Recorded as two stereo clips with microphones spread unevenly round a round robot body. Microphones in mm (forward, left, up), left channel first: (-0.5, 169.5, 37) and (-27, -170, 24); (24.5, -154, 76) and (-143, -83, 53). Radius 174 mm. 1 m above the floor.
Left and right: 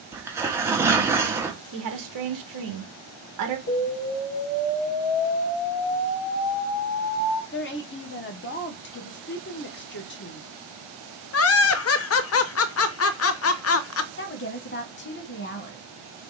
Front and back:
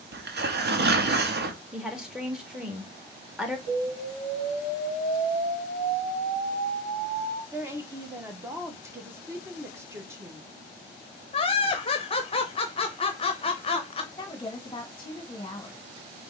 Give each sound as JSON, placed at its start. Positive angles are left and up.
{"t": 0.1, "sound": "tearing paper", "azimuth_deg": -175, "distance_m": 0.9}
{"t": 1.7, "sound": "a woman speaking", "azimuth_deg": -120, "distance_m": 2.0}
{"t": 3.7, "sound": "an explosion", "azimuth_deg": 130, "distance_m": 1.8}
{"t": 7.5, "sound": "a woman speaking", "azimuth_deg": 110, "distance_m": 0.8}
{"t": 11.3, "sound": "laughter", "azimuth_deg": 40, "distance_m": 0.6}
{"t": 14.2, "sound": "a woman speaking", "azimuth_deg": 40, "distance_m": 1.0}